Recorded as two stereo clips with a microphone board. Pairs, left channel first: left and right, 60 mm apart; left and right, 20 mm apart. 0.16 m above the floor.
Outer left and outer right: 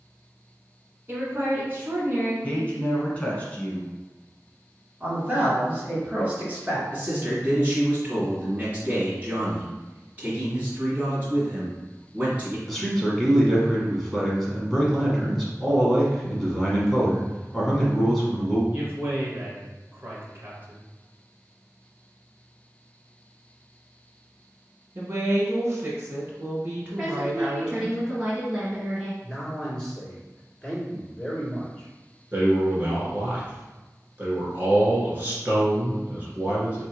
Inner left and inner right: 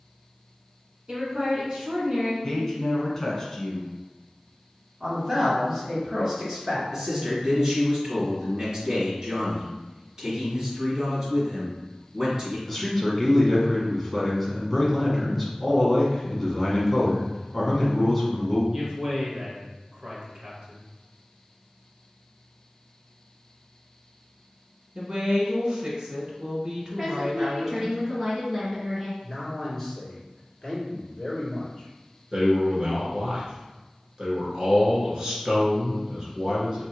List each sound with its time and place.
1.1 s a woman speaking: 35° right (ahead or behind), 1.9 m
2.4 s a man speaking: 20° left (ahead or behind), 1.2 m
5.0 s a man speaking: 20° right (ahead or behind), 1.9 m
6.9 s a man speaking: 20° right (ahead or behind), 1.7 m
12.7 s a man speaking: centre (ahead or behind), 1.3 m
18.7 s a man speaking: 35° right (ahead or behind), 1.9 m
24.9 s a woman speaking: 40° right (ahead or behind), 1.4 m
27.0 s a woman speaking: 10° right (ahead or behind), 1.5 m
29.2 s a man speaking: 10° left (ahead or behind), 2.0 m
32.3 s a man speaking: 25° right (ahead or behind), 1.7 m